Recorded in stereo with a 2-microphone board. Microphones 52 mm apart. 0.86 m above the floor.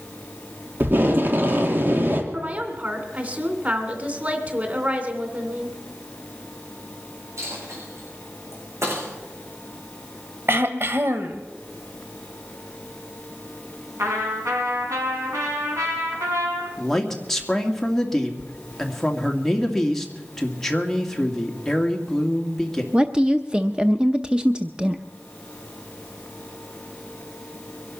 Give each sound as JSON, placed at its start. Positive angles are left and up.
{"t": 0.8, "sound": "tape being pulled", "side_deg": -45, "distance_m": 1.8}
{"t": 2.3, "sound": "a woman speaking", "side_deg": -30, "distance_m": 3.0}
{"t": 7.4, "sound": "a dropped coin", "side_deg": -70, "distance_m": 8.0}
{"t": 10.5, "sound": "throat clearing", "side_deg": -55, "distance_m": 1.4}
{"t": 14.0, "sound": "a trumpet", "side_deg": -90, "distance_m": 5.0}
{"t": 16.8, "sound": "a man speaking", "side_deg": 5, "distance_m": 2.0}
{"t": 22.9, "sound": "a woman speaking", "side_deg": -15, "distance_m": 0.6}